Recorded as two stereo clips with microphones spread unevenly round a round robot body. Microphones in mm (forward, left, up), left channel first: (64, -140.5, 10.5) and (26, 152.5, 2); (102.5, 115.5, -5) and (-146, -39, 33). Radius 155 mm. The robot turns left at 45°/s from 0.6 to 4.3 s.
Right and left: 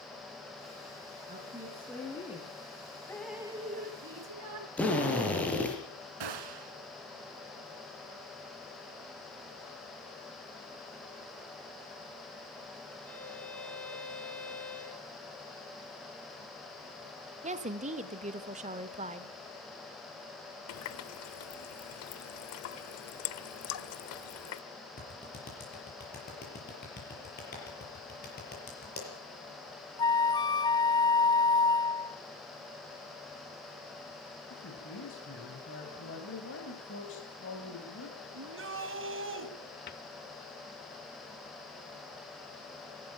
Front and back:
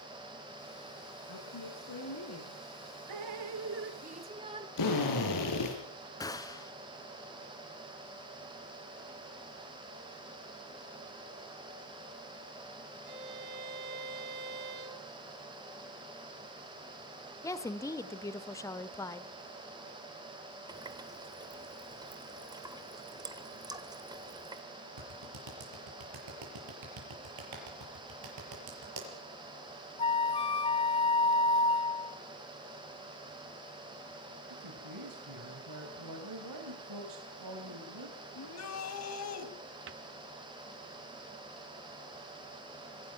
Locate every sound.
1.3 s a woman speaking: 35° left, 3.5 m; by 2.6 s 25° right, 3.5 m
3.1 s dripping: 165° right, 1.2 m; by 4.7 s 140° left, 1.2 m
4.8 s a drill: 5° left, 5 m
6.2 s a gunshot: 110° left, 1.4 m
13.0 s a violin: 165° right, 3 m
17.4 s a woman speaking: 80° left, 1.0 m
20.7 s a running tap: 65° right, 0.8 m
25.0 s a clap: 145° right, 6.5 m
30.0 s a flute: 15° right, 0.8 m
34.5 s a man speaking: 130° right, 3 m
38.3 s a shout: 55° left, 3.5 m
39.9 s a cupboard door: 120° right, 0.8 m